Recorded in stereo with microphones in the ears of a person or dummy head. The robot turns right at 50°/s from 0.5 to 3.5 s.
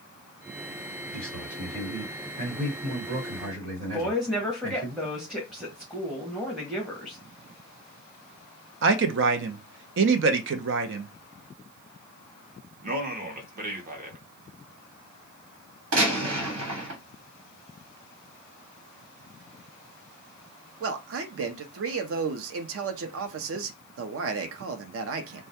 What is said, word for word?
And weep more brokenheartedly than ever. Boys never forget those tips at school, nor the givers. I could ride him. Anybody could ride him. No, no, no, let's believe about it. Well, I've been to three of those intelligent offices, though why they call them that I can't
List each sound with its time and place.
1.1 s a man speaking: 165° left, 1.5 m; by 4.9 s 75° right, 1.5 m
3.9 s a woman speaking: 5° left (ahead or behind), 0.6 m
8.8 s a man speaking: 65° right (ahead or behind), 0.5 m
12.8 s a man speaking: 40° right (ahead or behind), 0.7 m
15.9 s a gunshot: 80° right, 1.4 m
20.8 s a man speaking: 65° right (ahead or behind), 0.5 m